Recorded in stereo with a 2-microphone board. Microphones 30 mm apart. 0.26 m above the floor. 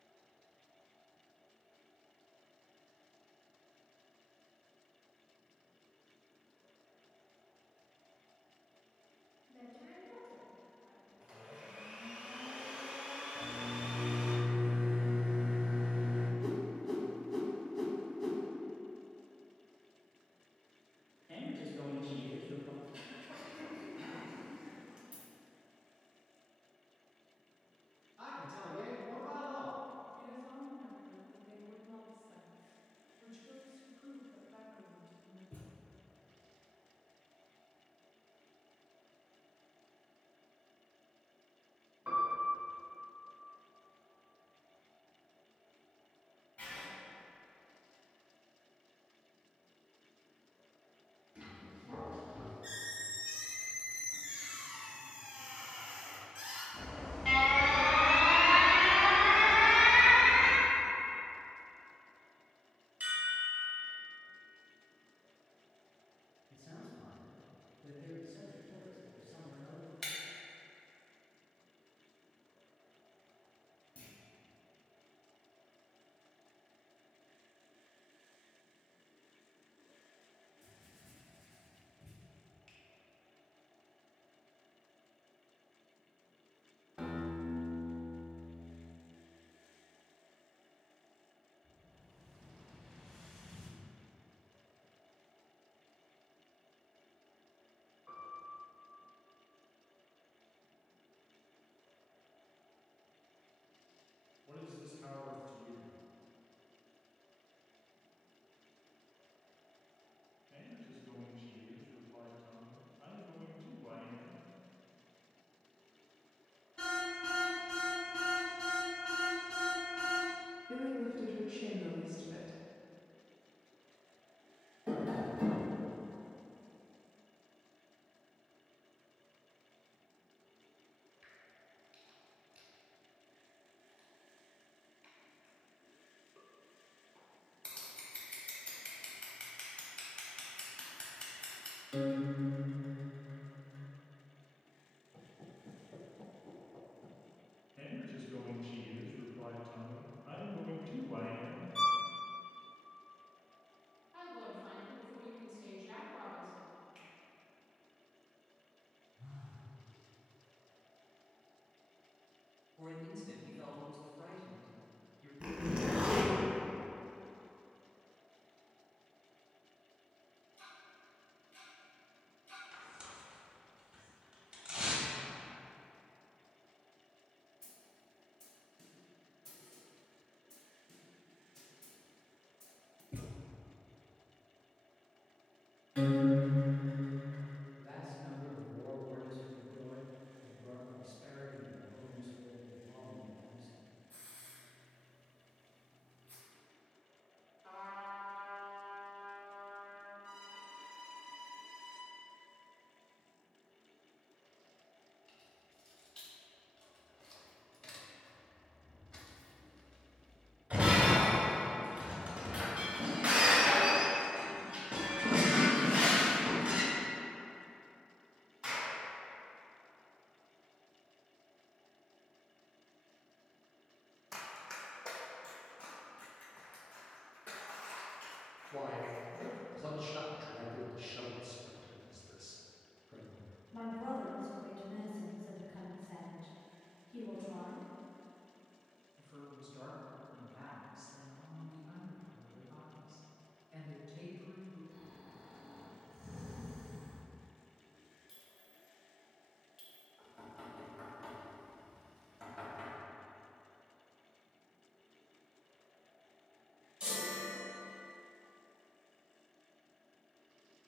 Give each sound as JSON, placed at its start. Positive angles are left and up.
{"t": 9.5, "sound": "a woman speaking", "side_deg": 5, "distance_m": 1.1}
{"t": 11.2, "sound": "a blender", "side_deg": -40, "distance_m": 0.9}
{"t": 13.3, "sound": "a microwave", "side_deg": -25, "distance_m": 0.9}
{"t": 16.4, "sound": "a whoosh", "side_deg": 5, "distance_m": 0.5}
{"t": 21.3, "sound": "a man speaking", "side_deg": 20, "distance_m": 1.8}
{"t": 22.8, "sound": "throat clearing", "side_deg": -35, "distance_m": 0.7}
{"t": 25.1, "sound": "a dropped coin", "side_deg": -55, "distance_m": 1.0}
{"t": 28.2, "sound": "a man speaking", "side_deg": -40, "distance_m": 1.6}
{"t": 30.2, "sound": "a woman speaking", "side_deg": -15, "distance_m": 1.0}
{"t": 35.5, "sound": "a thud", "side_deg": 80, "distance_m": 0.7}
{"t": 42.1, "sound": "a piano", "side_deg": -60, "distance_m": 0.9}
{"t": 46.6, "sound": "writing", "side_deg": 60, "distance_m": 1.7}
{"t": 51.4, "sound": "a squeak", "side_deg": -50, "distance_m": 1.1}
{"t": 56.7, "sound": "an alarm", "side_deg": 10, "distance_m": 1.1}
{"t": 63.0, "sound": "a chime", "side_deg": -60, "distance_m": 0.9}
{"t": 66.5, "sound": "a man speaking", "side_deg": 40, "distance_m": 1.2}
{"t": 70.0, "sound": "breaking glass", "side_deg": 15, "distance_m": 1.0}
{"t": 74.0, "sound": "a clunk", "side_deg": 65, "distance_m": 0.9}
{"t": 80.6, "sound": "writing", "side_deg": 0, "distance_m": 1.2}
{"t": 82.7, "sound": "a finger snap", "side_deg": 20, "distance_m": 0.8}
{"t": 87.0, "sound": "a guitar", "side_deg": -30, "distance_m": 0.9}
{"t": 91.6, "sound": "an explosion", "side_deg": 10, "distance_m": 1.2}
{"t": 98.1, "sound": "a piano", "side_deg": -50, "distance_m": 1.2}
{"t": 104.5, "sound": "a man speaking", "side_deg": -25, "distance_m": 1.0}
{"t": 110.5, "sound": "a man speaking", "side_deg": -20, "distance_m": 1.1}
{"t": 116.8, "sound": "an alarm", "side_deg": 30, "distance_m": 1.7}
{"t": 120.7, "sound": "a woman speaking", "side_deg": -25, "distance_m": 1.3}
{"t": 124.9, "sound": "tapping", "side_deg": -50, "distance_m": 0.9}
{"t": 131.2, "sound": "a crack", "side_deg": -50, "distance_m": 1.2}
{"t": 137.6, "sound": "scissors", "side_deg": 40, "distance_m": 0.8}
{"t": 141.9, "sound": "a guitar", "side_deg": 5, "distance_m": 0.6}
{"t": 145.1, "sound": "footsteps", "side_deg": 35, "distance_m": 1.7}
{"t": 147.8, "sound": "a man speaking", "side_deg": 20, "distance_m": 0.9}
{"t": 151.8, "sound": "a violin", "side_deg": 15, "distance_m": 0.6}
{"t": 154.1, "sound": "a woman speaking", "side_deg": -25, "distance_m": 1.8}
{"t": 156.9, "sound": "a finger snap", "side_deg": -25, "distance_m": 1.3}
{"t": 159.2, "sound": "a phone buzzing", "side_deg": -40, "distance_m": 1.7}
{"t": 162.8, "sound": "a man speaking", "side_deg": 20, "distance_m": 0.9}
{"t": 165.4, "sound": "a zipper", "side_deg": -40, "distance_m": 0.6}
{"t": 170.6, "sound": "ticking", "side_deg": 80, "distance_m": 1.8}
{"t": 172.7, "sound": "tearing paper", "side_deg": -30, "distance_m": 0.7}
{"t": 177.6, "sound": "a snare drum", "side_deg": 15, "distance_m": 0.8}
{"t": 183.1, "sound": "a thud", "side_deg": -80, "distance_m": 0.5}
{"t": 185.9, "sound": "a guitar", "side_deg": 45, "distance_m": 1.7}
{"t": 187.8, "sound": "a man speaking", "side_deg": 15, "distance_m": 1.6}
{"t": 194.1, "sound": "a hiss", "side_deg": 85, "distance_m": 1.9}
{"t": 197.6, "sound": "a trumpet", "side_deg": 5, "distance_m": 0.7}
{"t": 200.2, "sound": "a violin", "side_deg": -30, "distance_m": 1.6}
{"t": 205.3, "sound": "keys jangling", "side_deg": 25, "distance_m": 0.7}
{"t": 210.7, "sound": "breaking glass", "side_deg": -55, "distance_m": 1.0}
{"t": 215.8, "sound": "a whoosh", "side_deg": 55, "distance_m": 1.1}
{"t": 218.6, "sound": "a clap", "side_deg": -30, "distance_m": 1.9}
{"t": 224.3, "sound": "running footsteps", "side_deg": 5, "distance_m": 0.8}
{"t": 228.7, "sound": "a man speaking", "side_deg": 0, "distance_m": 0.9}
{"t": 233.7, "sound": "a woman speaking", "side_deg": 50, "distance_m": 1.9}
{"t": 239.2, "sound": "a woman speaking", "side_deg": -15, "distance_m": 0.9}
{"t": 244.9, "sound": "snoring", "side_deg": -15, "distance_m": 1.4}
{"t": 248.3, "sound": "a clink", "side_deg": -15, "distance_m": 0.9}
{"t": 250.2, "sound": "knocking", "side_deg": 15, "distance_m": 1.2}
{"t": 257.0, "sound": "a chime", "side_deg": -35, "distance_m": 1.7}